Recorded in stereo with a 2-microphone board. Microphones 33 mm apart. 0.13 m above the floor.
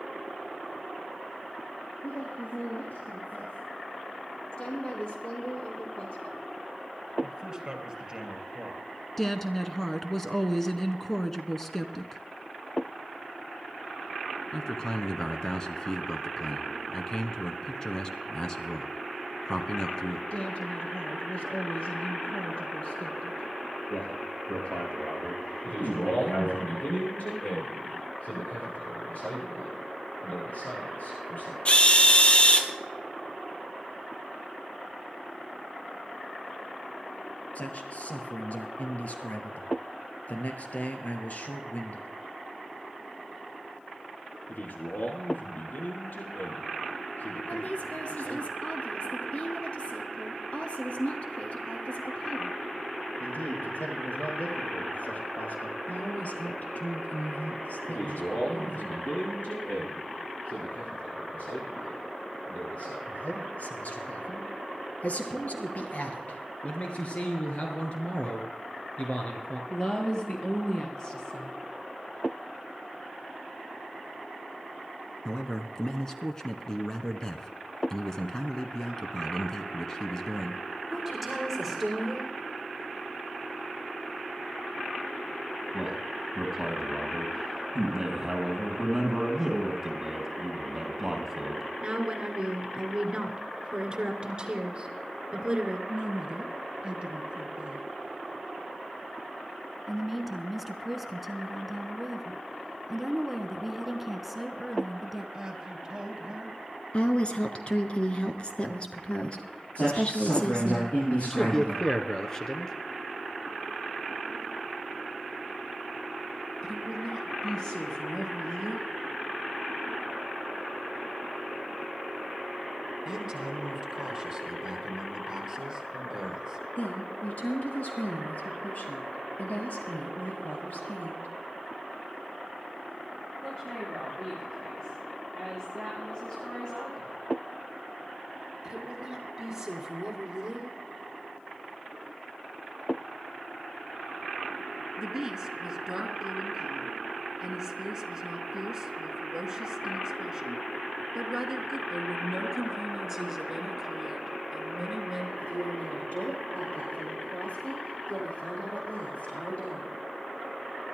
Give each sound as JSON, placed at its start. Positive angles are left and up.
{"t": 2.0, "sound": "a woman speaking", "side_deg": 70, "distance_m": 4.5}
{"t": 4.5, "sound": "a woman speaking", "side_deg": 40, "distance_m": 4.0}
{"t": 7.2, "sound": "a man speaking", "side_deg": -20, "distance_m": 2.5}
{"t": 9.2, "sound": "a woman speaking", "side_deg": 10, "distance_m": 1.0}
{"t": 14.5, "sound": "a man speaking", "side_deg": 20, "distance_m": 1.1}
{"t": 20.3, "sound": "a woman speaking", "side_deg": 40, "distance_m": 3.5}
{"t": 23.9, "sound": "a man speaking", "side_deg": 45, "distance_m": 5.0}
{"t": 25.6, "sound": "a man speaking", "side_deg": 55, "distance_m": 10.0}
{"t": 31.6, "sound": "a drill", "side_deg": 40, "distance_m": 1.3}
{"t": 37.5, "sound": "a man speaking", "side_deg": 55, "distance_m": 2.0}
{"t": 44.5, "sound": "a man speaking", "side_deg": 70, "distance_m": 3.5}
{"t": 47.5, "sound": "a woman speaking", "side_deg": 45, "distance_m": 2.0}
{"t": 53.2, "sound": "a man speaking", "side_deg": 65, "distance_m": 3.5}
{"t": 55.9, "sound": "a woman speaking", "side_deg": 60, "distance_m": 2.5}
{"t": 57.9, "sound": "a man speaking", "side_deg": 50, "distance_m": 8.0}
{"t": 63.1, "sound": "a man speaking", "side_deg": 55, "distance_m": 2.5}
{"t": 66.6, "sound": "a man speaking", "side_deg": 45, "distance_m": 2.0}
{"t": 69.7, "sound": "a woman speaking", "side_deg": 25, "distance_m": 3.0}
{"t": 75.2, "sound": "a man speaking", "side_deg": 20, "distance_m": 1.1}
{"t": 80.9, "sound": "a woman speaking", "side_deg": 5, "distance_m": 8.5}
{"t": 85.7, "sound": "a man speaking", "side_deg": -10, "distance_m": 4.0}
{"t": 91.8, "sound": "a woman speaking", "side_deg": -30, "distance_m": 1.9}
{"t": 95.9, "sound": "a woman speaking", "side_deg": -35, "distance_m": 2.5}
{"t": 99.9, "sound": "a woman speaking", "side_deg": -5, "distance_m": 1.0}
{"t": 105.3, "sound": "a man speaking", "side_deg": -20, "distance_m": 2.5}
{"t": 106.9, "sound": "a woman speaking", "side_deg": 35, "distance_m": 1.4}
{"t": 109.8, "sound": "a man speaking", "side_deg": 50, "distance_m": 8.5}
{"t": 111.3, "sound": "a man speaking", "side_deg": 20, "distance_m": 1.2}
{"t": 116.6, "sound": "a woman speaking", "side_deg": 25, "distance_m": 3.5}
{"t": 123.0, "sound": "a man speaking", "side_deg": -15, "distance_m": 3.5}
{"t": 126.8, "sound": "a woman speaking", "side_deg": 60, "distance_m": 3.0}
{"t": 133.4, "sound": "a woman speaking", "side_deg": 20, "distance_m": 6.5}
{"t": 138.6, "sound": "a woman speaking", "side_deg": -10, "distance_m": 3.5}
{"t": 145.0, "sound": "a woman speaking", "side_deg": -15, "distance_m": 1.6}
{"t": 151.9, "sound": "a woman speaking", "side_deg": -15, "distance_m": 2.0}
{"t": 155.4, "sound": "a woman speaking", "side_deg": 50, "distance_m": 6.5}